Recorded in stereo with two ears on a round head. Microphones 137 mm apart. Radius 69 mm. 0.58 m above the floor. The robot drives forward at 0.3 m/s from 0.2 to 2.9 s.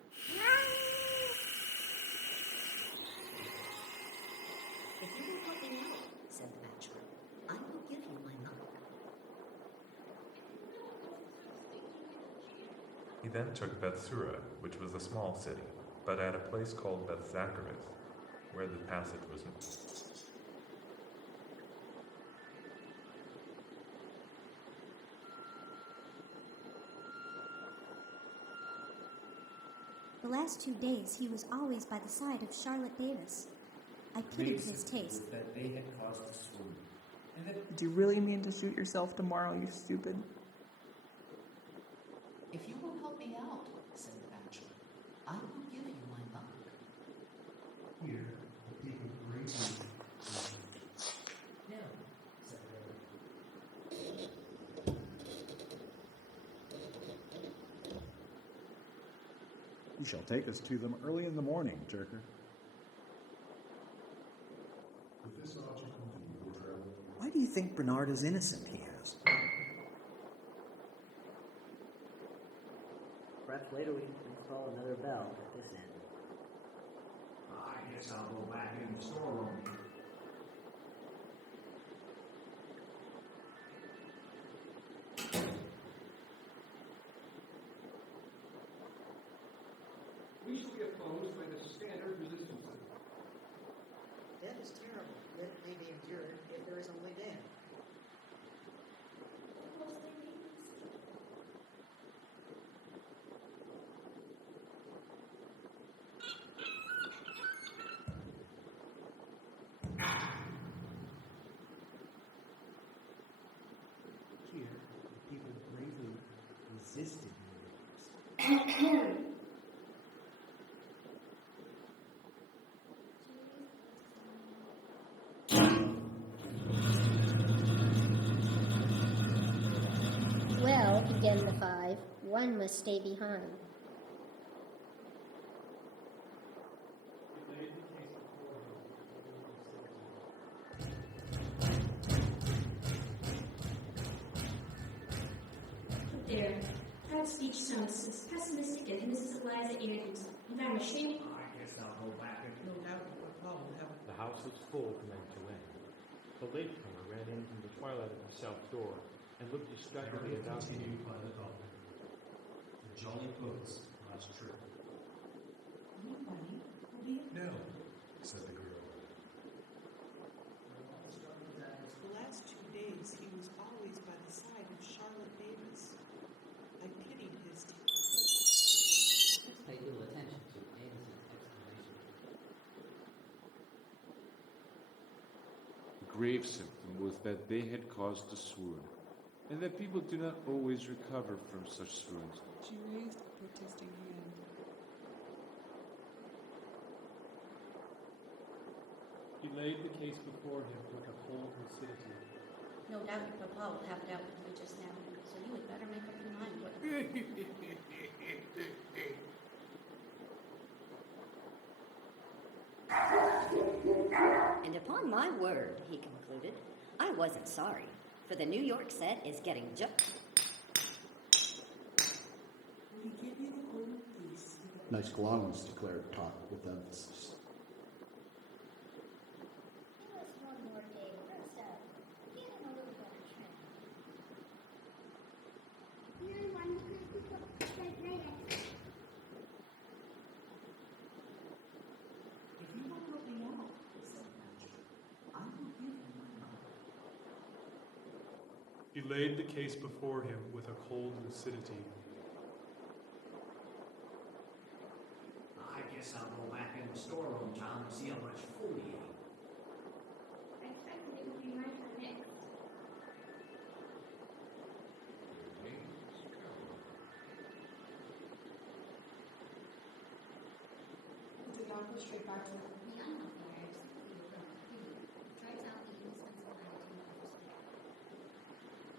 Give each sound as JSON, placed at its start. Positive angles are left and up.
{"t": 0.3, "sound": "a cat meowing", "side_deg": 80, "distance_m": 0.7}
{"t": 2.8, "sound": "a blender", "side_deg": -20, "distance_m": 5.0}
{"t": 5.0, "sound": "a woman speaking", "side_deg": 70, "distance_m": 1.7}
{"t": 10.3, "sound": "a woman speaking", "side_deg": 80, "distance_m": 6.5}
{"t": 13.2, "sound": "a man speaking", "side_deg": 0, "distance_m": 2.0}
{"t": 19.6, "sound": "cutlery clinking", "side_deg": 5, "distance_m": 9.5}
{"t": 25.2, "sound": "a flute", "side_deg": 75, "distance_m": 3.5}
{"t": 30.2, "sound": "a woman speaking", "side_deg": -25, "distance_m": 0.7}
{"t": 34.2, "sound": "a man speaking", "side_deg": 50, "distance_m": 3.5}
{"t": 37.7, "sound": "a woman speaking", "side_deg": 20, "distance_m": 0.7}
{"t": 42.5, "sound": "a woman speaking", "side_deg": 0, "distance_m": 4.0}
{"t": 48.0, "sound": "a man speaking", "side_deg": 80, "distance_m": 4.0}
{"t": 49.5, "sound": "footsteps", "side_deg": -35, "distance_m": 1.6}
{"t": 51.7, "sound": "a man speaking", "side_deg": -5, "distance_m": 9.0}
{"t": 53.9, "sound": "a squeak", "side_deg": -50, "distance_m": 0.8}
{"t": 60.0, "sound": "a man speaking", "side_deg": 20, "distance_m": 0.6}
{"t": 65.2, "sound": "a man speaking", "side_deg": 40, "distance_m": 7.5}
{"t": 67.2, "sound": "a man speaking", "side_deg": 15, "distance_m": 0.8}
{"t": 69.2, "sound": "a piano", "side_deg": -5, "distance_m": 2.0}
{"t": 73.5, "sound": "a man speaking", "side_deg": 15, "distance_m": 1.7}
{"t": 77.5, "sound": "a man speaking", "side_deg": 20, "distance_m": 5.0}
{"t": 79.7, "sound": "tapping", "side_deg": -70, "distance_m": 3.5}
{"t": 85.2, "sound": "a door slam", "side_deg": 0, "distance_m": 8.5}
{"t": 90.4, "sound": "a man speaking", "side_deg": 10, "distance_m": 9.0}
{"t": 94.4, "sound": "a man speaking", "side_deg": -25, "distance_m": 1.8}
{"t": 99.5, "sound": "a woman speaking", "side_deg": 75, "distance_m": 6.0}
{"t": 106.2, "sound": "a bird", "side_deg": -40, "distance_m": 1.4}
{"t": 108.1, "sound": "a thud", "side_deg": 15, "distance_m": 1.2}
{"t": 109.8, "sound": "a clap", "side_deg": 10, "distance_m": 8.0}
{"t": 114.5, "sound": "a man speaking", "side_deg": 45, "distance_m": 1.1}
{"t": 118.4, "sound": "throat clearing", "side_deg": -55, "distance_m": 4.5}
{"t": 123.2, "sound": "a woman speaking", "side_deg": 65, "distance_m": 7.0}
{"t": 125.5, "sound": "a rattle", "side_deg": 35, "distance_m": 7.0}
{"t": 130.6, "sound": "a woman speaking", "side_deg": -30, "distance_m": 0.7}
{"t": 137.3, "sound": "a man speaking", "side_deg": 60, "distance_m": 5.5}
{"t": 140.7, "sound": "a rattle", "side_deg": -55, "distance_m": 6.5}
{"t": 146.1, "sound": "a woman speaking", "side_deg": 80, "distance_m": 7.5}
{"t": 151.2, "sound": "a man speaking", "side_deg": 55, "distance_m": 2.5}
{"t": 152.6, "sound": "a woman speaking", "side_deg": 70, "distance_m": 2.5}
{"t": 154.1, "sound": "a man speaking", "side_deg": 10, "distance_m": 1.2}
{"t": 160.0, "sound": "a man speaking", "side_deg": -30, "distance_m": 6.0}
{"t": 165.9, "sound": "a woman speaking", "side_deg": 30, "distance_m": 6.0}
{"t": 167.3, "sound": "a man speaking", "side_deg": -75, "distance_m": 4.5}
{"t": 170.7, "sound": "a man speaking", "side_deg": -10, "distance_m": 7.5}
{"t": 172.0, "sound": "a woman speaking", "side_deg": 45, "distance_m": 1.8}
{"t": 177.9, "sound": "a chime", "side_deg": 0, "distance_m": 0.5}
{"t": 179.5, "sound": "a man speaking", "side_deg": -30, "distance_m": 1.6}
{"t": 186.0, "sound": "a man speaking", "side_deg": 5, "distance_m": 0.7}
{"t": 192.6, "sound": "a woman speaking", "side_deg": -40, "distance_m": 0.9}
{"t": 199.4, "sound": "a man speaking", "side_deg": 35, "distance_m": 0.9}
{"t": 202.9, "sound": "a woman speaking", "side_deg": -5, "distance_m": 3.5}
{"t": 206.8, "sound": "laughter", "side_deg": 0, "distance_m": 1.3}
{"t": 212.9, "sound": "a dog barking", "side_deg": -80, "distance_m": 4.5}
{"t": 214.6, "sound": "a woman speaking", "side_deg": -45, "distance_m": 1.1}
{"t": 220.0, "sound": "hammering", "side_deg": -55, "distance_m": 2.5}
{"t": 222.9, "sound": "a woman speaking", "side_deg": 40, "distance_m": 4.5}
{"t": 224.9, "sound": "a man speaking", "side_deg": -45, "distance_m": 1.0}
{"t": 230.0, "sound": "a woman speaking", "side_deg": -30, "distance_m": 2.5}
{"t": 236.2, "sound": "a child speaking", "side_deg": 60, "distance_m": 1.0}
{"t": 242.6, "sound": "a woman speaking", "side_deg": -25, "distance_m": 5.0}
{"t": 248.9, "sound": "a man speaking", "side_deg": 0, "distance_m": 1.7}
{"t": 255.6, "sound": "a man speaking", "side_deg": 0, "distance_m": 7.0}
{"t": 260.6, "sound": "a woman speaking", "side_deg": 10, "distance_m": 9.0}
{"t": 265.3, "sound": "a man speaking", "side_deg": 70, "distance_m": 7.5}
{"t": 271.5, "sound": "a woman speaking", "side_deg": 35, "distance_m": 4.5}
{"t": 272.8, "sound": "a woman speaking", "side_deg": 70, "distance_m": 3.5}